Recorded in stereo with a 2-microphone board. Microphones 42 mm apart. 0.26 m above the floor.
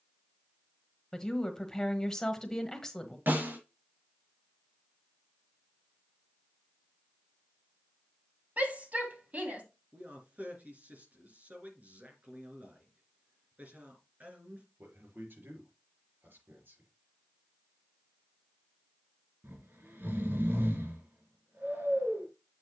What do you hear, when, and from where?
1.1 s a woman speaking: 15° left (ahead or behind), 1.4 m
3.3 s a snare drum: 55° right (ahead or behind), 4.5 m
8.6 s a shout: 40° right (ahead or behind), 2.0 m
9.9 s a man speaking: 45° right (ahead or behind), 3 m
14.8 s a man speaking: 60° right (ahead or behind), 4.5 m
19.4 s snoring: 65° right (ahead or behind), 3 m